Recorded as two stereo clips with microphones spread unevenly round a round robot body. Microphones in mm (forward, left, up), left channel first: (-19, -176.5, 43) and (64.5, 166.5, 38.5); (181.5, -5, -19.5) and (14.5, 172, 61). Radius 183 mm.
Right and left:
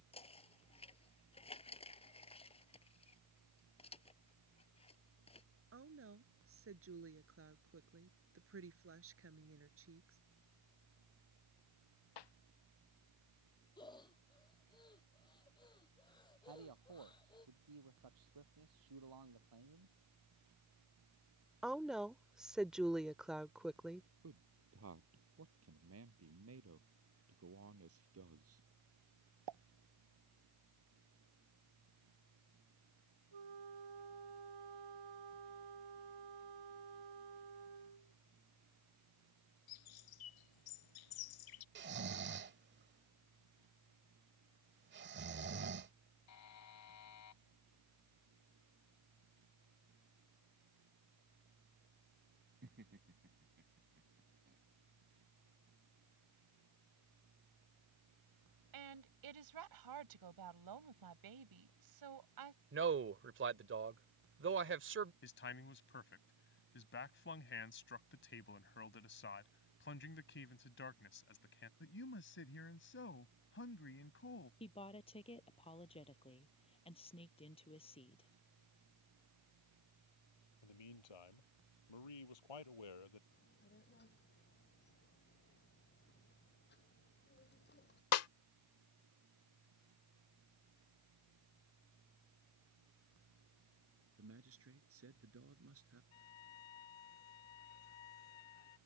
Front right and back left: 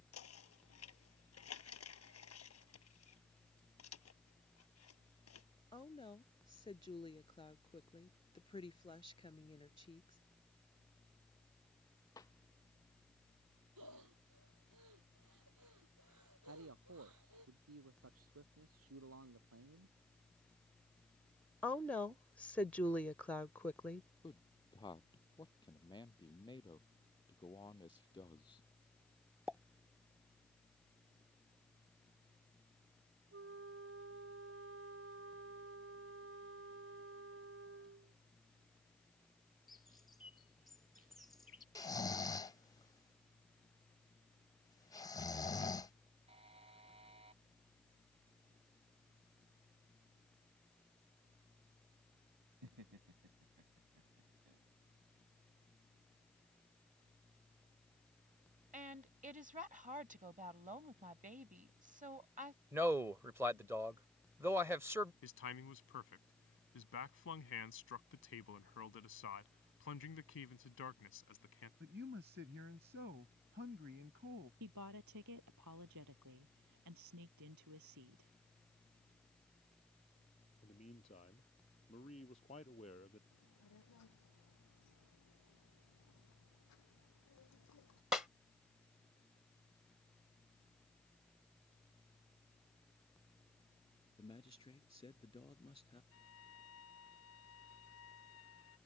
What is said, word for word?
"Oh, no," said Julia Cloud quickly, the pretty flush coming in her cheeks. Patty a horse? Could he with such swiftness shoot along the plains? "Oh, no," said Julia Cloud quickly. "Good God, what can a man be made of to go on as he does?" "And it is rat hard to go about alone with my baby, so I..." "No," replied the dog, "though I have served..." His timing was perfect. His back-flung hand struck the table and hurled it aside, plunging the cave into darkness as the can- "But you must sit here and sew, hungry and cold." He bought a ticket apologetically and sneaked into his seat. In the meantime, Marie was quite aware that I don't like I don't like The magistrate said the dog must have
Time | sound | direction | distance
0.1 | knocking | 30° right | ?
5.7 | a woman speaking | 25° left | ?
12.2 | a snare drum | 130° right | ?
13.8 | breathing | straight behind | ?
16.5 | a man speaking | 110° left | ?
21.6 | a woman speaking | 10° right | ?
24.2 | a man speaking | 25° left | ?
29.5 | a pop | 50° left | ?
33.3 | a flute | 100° left | ?
39.7 | a bird | 135° right | ?
41.8 | snoring | 20° left | ?
46.3 | a buzzer | 150° right | ?
52.6 | laughter | 140° left | ?
58.7 | a woman speaking | 65° left | ?
62.7 | a man speaking | 40° left | ?
65.2 | a man speaking | 45° right | ?
71.8 | a man speaking | 160° right | ?
74.6 | a woman speaking | straight behind | ?
80.6 | a man speaking | 120° right | ?
83.3 | a child speaking | 40° right | ?
88.1 | a snare drum | 120° right | ?
94.2 | a man speaking | 25° left | ?
96.1 | a violin | 100° right | ?